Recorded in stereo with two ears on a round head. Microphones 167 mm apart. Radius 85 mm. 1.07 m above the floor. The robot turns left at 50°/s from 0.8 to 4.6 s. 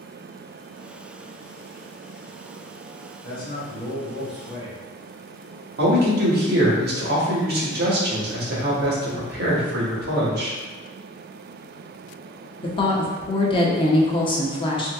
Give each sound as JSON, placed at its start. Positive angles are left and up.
{"t": 3.2, "sound": "a man speaking", "azimuth_deg": 55, "distance_m": 1.8}
{"t": 5.8, "sound": "a man speaking", "side_deg": -55, "distance_m": 1.3}
{"t": 12.6, "sound": "a woman speaking", "side_deg": 25, "distance_m": 0.8}